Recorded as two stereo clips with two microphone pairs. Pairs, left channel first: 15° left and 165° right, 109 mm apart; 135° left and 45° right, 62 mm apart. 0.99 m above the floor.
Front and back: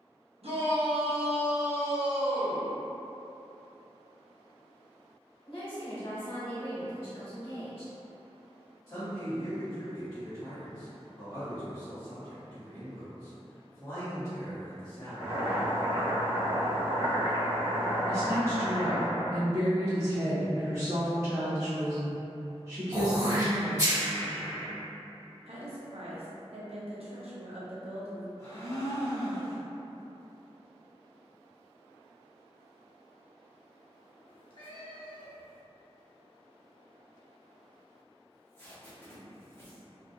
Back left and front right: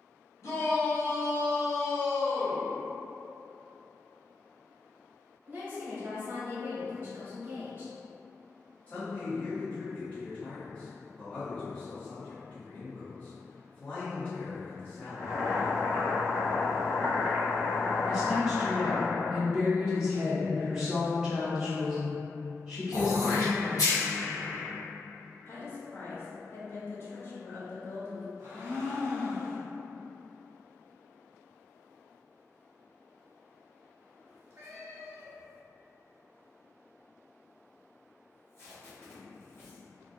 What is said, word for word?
Next page, I sign the agreement that shows engaged. Some paid yearly tribute to their tyrants, while others were still subject to their inroads, flying in terror at the sound. I snatched her up and buried his head in her soft, childish bosom. She kissed me. Titus Christ had been the treasurer of the building.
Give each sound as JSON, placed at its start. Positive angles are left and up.
{"t": 0.4, "sound": "a shout", "azimuth_deg": 175, "distance_m": 1.2}
{"t": 5.5, "sound": "a woman speaking", "azimuth_deg": 5, "distance_m": 1.1}
{"t": 8.9, "sound": "a man speaking", "azimuth_deg": 75, "distance_m": 1.8}
{"t": 15.1, "sound": "boiling", "azimuth_deg": 135, "distance_m": 1.7}
{"t": 18.1, "sound": "a woman speaking", "azimuth_deg": -125, "distance_m": 0.8}
{"t": 22.9, "sound": "throat clearing", "azimuth_deg": 140, "distance_m": 1.8}
{"t": 25.5, "sound": "a woman speaking", "azimuth_deg": 180, "distance_m": 0.8}
{"t": 28.4, "sound": "a blender", "azimuth_deg": -30, "distance_m": 0.9}
{"t": 34.3, "sound": "a cat meowing", "azimuth_deg": 0, "distance_m": 0.8}
{"t": 38.3, "sound": "tape being pulled", "azimuth_deg": 85, "distance_m": 1.3}